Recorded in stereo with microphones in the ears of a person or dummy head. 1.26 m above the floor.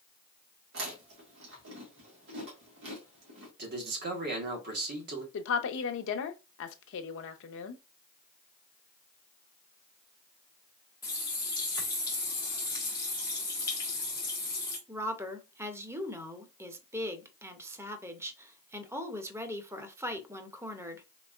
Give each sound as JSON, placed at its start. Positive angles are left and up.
{"t": 0.7, "sound": "chewing", "side_deg": -65, "distance_m": 1.5}
{"t": 3.6, "sound": "a man speaking", "side_deg": -50, "distance_m": 1.3}
{"t": 5.3, "sound": "a woman speaking", "side_deg": 75, "distance_m": 0.7}
{"t": 11.0, "sound": "a running tap", "side_deg": 20, "distance_m": 1.2}
{"t": 14.9, "sound": "a woman speaking", "side_deg": -10, "distance_m": 0.7}